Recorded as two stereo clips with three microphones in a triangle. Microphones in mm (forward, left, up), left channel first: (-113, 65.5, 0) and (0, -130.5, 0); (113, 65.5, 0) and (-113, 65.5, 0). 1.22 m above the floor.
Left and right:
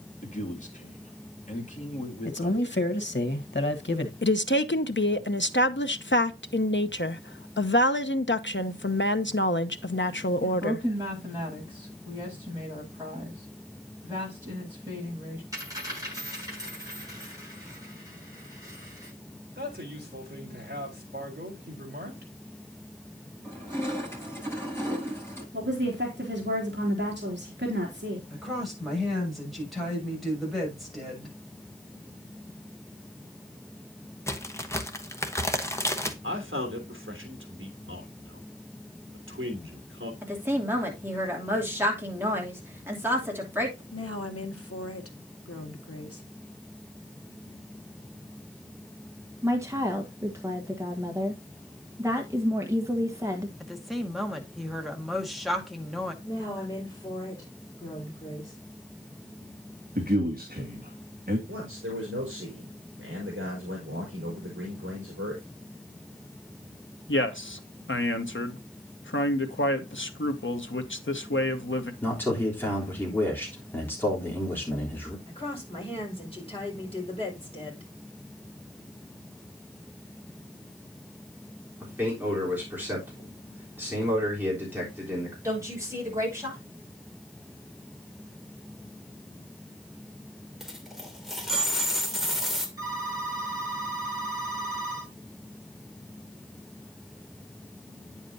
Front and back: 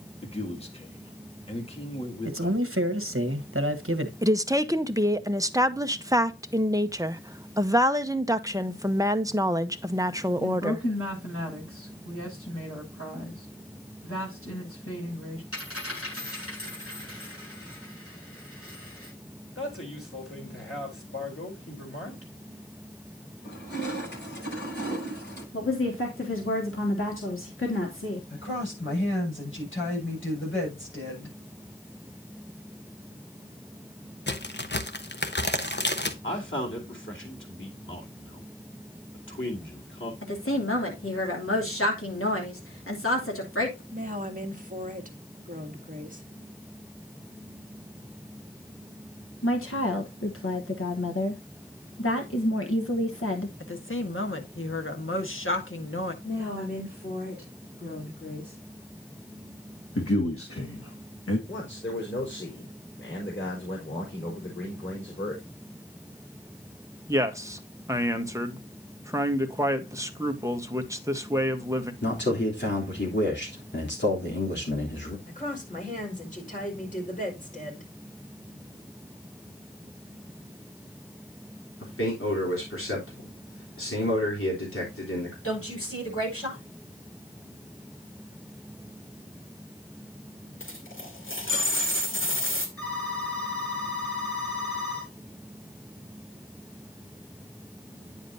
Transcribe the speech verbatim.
Achilles' cane. And a king with, with it's a... only fair to say that I've given it. It is taken to be an established fact in nature, a valid induction from man's knowledge of natural order. In broken mathematics, we estimate our prize, vast in its fading rate. That's a useful thing to have, Spargo, he remarked. What was the effect of his words upon the bachelors? He could not see. I crossed my hands and she tied me to the bedstead. I found it refreshing to meet Autumn. A twinge of confidence. At the same moment, he heard a most shocking noise and saw such a fright. Now I'm in for it, groaned Grace. My child, replied the godmother, that is more easily said. At the same moment, he heard a most shocking noise. Now I'm in for it, groaned Grace. Achilles' cane. And once there was no sea, and the gods went walking over the green plains of earth. Yes, I answered, trying to quiet the scruples which this way of living... Not till he had found what he wished and installed the Englishman in his room. I crossed my hands and she tied me to the bedstead. A faint odor was perceptible, the same odor he had detected in the... Don't you see the grape shot?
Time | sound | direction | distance
0.2 | a man speaking | 65° left | 2 m
2.2 | a man speaking | 155° left | 1.5 m
4.2 | a woman speaking | 105° left | 0.8 m
10.4 | a woman speaking | 20° left | 8.5 m
15.5 | a dropped coin | 15° left | 8 m
19.6 | a man speaking | 15° right | 3.5 m
23.4 | crushing | 40° left | 8 m
25.5 | a woman speaking | 20° right | 3 m
28.3 | a woman speaking | 30° left | 6.5 m
34.3 | a crack | 45° left | 1.1 m
36.2 | a man speaking | 30° right | 3 m
40.2 | a woman speaking | 20° left | 3 m
43.9 | a woman speaking | 125° left | 1.7 m
49.4 | a woman speaking | 15° left | 1.2 m
53.6 | a woman speaking | 30° left | 1.5 m
56.2 | a woman speaking | 45° left | 3.5 m
60.0 | a man speaking | 10° right | 1.5 m
61.5 | a man speaking | 35° right | 4 m
67.1 | a man speaking | 105° left | 1.2 m
72.0 | a man speaking | 40° left | 3.5 m
75.3 | a woman speaking | 55° left | 5 m
81.8 | a man speaking | 20° left | 3.5 m
85.4 | a woman speaking | 15° left | 6.5 m
90.6 | a dropped coin | 30° left | 2.5 m
92.8 | a phone ringing | 15° left | 7 m